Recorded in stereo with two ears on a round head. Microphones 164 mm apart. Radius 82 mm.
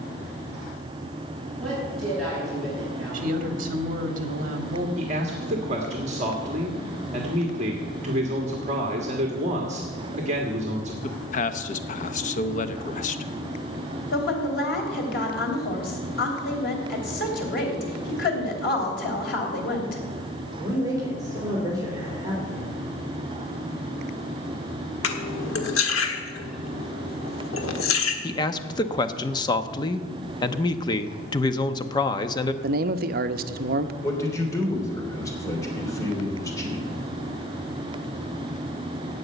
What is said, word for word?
What did I do with it now? She uttered some words in a loud voice. He asked the question softly and meekly, to his own surprise, and at once, again to his own surprise. The past is past, so let it rest. But when the lad had got on the horse, off they went at such a rate, he couldn't at all tell how they went. Only they can still over should have. He asked the question softly and meekly, to his own surprise, and at... The name of the artist is more important. What did you do with her? Asked Fletcher, feeling his cheek.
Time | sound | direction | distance
1.6 | a woman speaking | centre (ahead or behind) | 5.5 m
3.1 | a woman speaking | 50° right (ahead or behind) | 1.9 m
5.0 | a man speaking | 40° right (ahead or behind) | 1.5 m
11.0 | a man speaking | 40° left (ahead or behind) | 0.8 m
14.1 | a woman speaking | 55° left (ahead or behind) | 3.5 m
20.6 | a man speaking | 20° right (ahead or behind) | 3.5 m
25.0 | cutlery clinking | 85° left | 1.4 m
28.2 | a man speaking | 25° left (ahead or behind) | 0.8 m
32.6 | a man speaking | 55° right (ahead or behind) | 0.7 m
34.0 | a man speaking | 15° left (ahead or behind) | 3 m